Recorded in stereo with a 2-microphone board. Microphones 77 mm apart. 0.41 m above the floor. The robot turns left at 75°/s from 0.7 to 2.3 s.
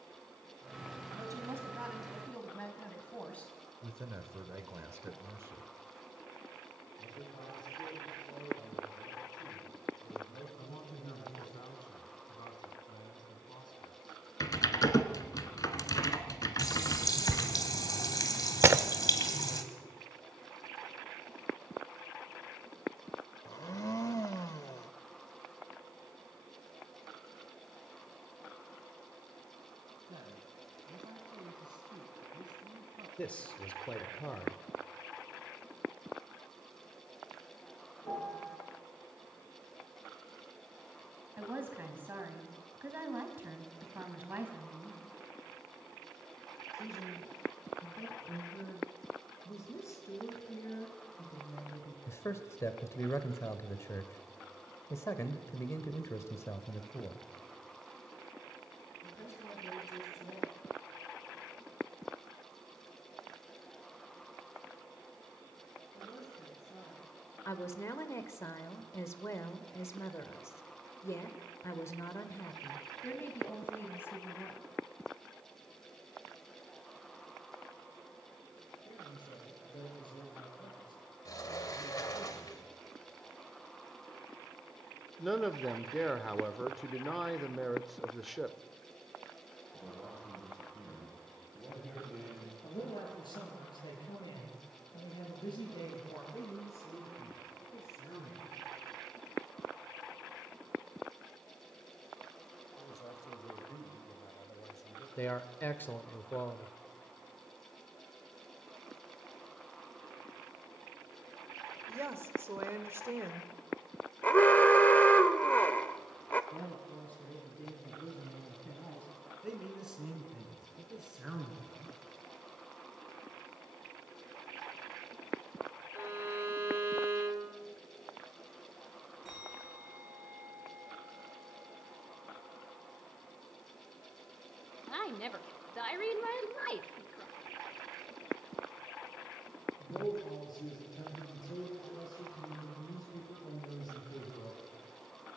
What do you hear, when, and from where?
1.1 s a woman speaking: 110° right, 3.5 m; by 3.5 s 160° left, 3.5 m
3.8 s a man speaking: 35° right (ahead or behind), 1.3 m
7.0 s a man speaking: 75° left (ahead or behind), 7 m
10.6 s a man speaking: 75° left (ahead or behind), 3.5 m
14.4 s typing on a keyboard: 55° left (ahead or behind), 1.2 m
16.6 s a running tap: 60° left (ahead or behind), 1.8 m
18.6 s breaking glass: 35° right (ahead or behind), 0.6 m
23.4 s a blender: 50° left (ahead or behind), 0.7 m
30.1 s a man speaking: 65° right (ahead or behind), 3 m
33.2 s a man speaking: 20° left (ahead or behind), 1.1 m
38.0 s a piano: 50° left (ahead or behind), 5 m
41.4 s a woman speaking: 25° right (ahead or behind), 3.5 m
46.7 s a woman speaking: 40° left (ahead or behind), 5 m
52.1 s a man speaking: 40° left (ahead or behind), 1.3 m
59.0 s a woman speaking: 40° left (ahead or behind), 6 m
65.9 s a woman speaking: 45° left (ahead or behind), 10 m
67.5 s a woman speaking: 40° left (ahead or behind), 1.5 m
73.0 s a woman speaking: 30° left (ahead or behind), 2.5 m
78.8 s a man speaking: 80° left, 8.5 m
81.2 s a sliding door: 55° left (ahead or behind), 1.8 m
85.2 s a man speaking: centre (ahead or behind), 0.8 m
89.7 s a man speaking: 5° left (ahead or behind), 9 m
92.6 s a man speaking: 75° left (ahead or behind), 8 m
96.3 s a man speaking: 40° left (ahead or behind), 6.5 m
102.8 s a man speaking: 50° left (ahead or behind), 2 m
105.2 s a man speaking: 25° left (ahead or behind), 1.1 m
111.9 s a woman speaking: 35° right (ahead or behind), 1.6 m
114.2 s an alarm: 25° left (ahead or behind), 0.9 m
116.5 s a man speaking: 20° left (ahead or behind), 3.5 m
119.4 s a man speaking: 5° right (ahead or behind), 5 m
126.0 s a violin: 35° right (ahead or behind), 1.1 m
129.2 s a bell: 5° left (ahead or behind), 9 m
134.9 s a woman speaking: 15° left (ahead or behind), 0.9 m
139.8 s a man speaking: 60° left (ahead or behind), 8.5 m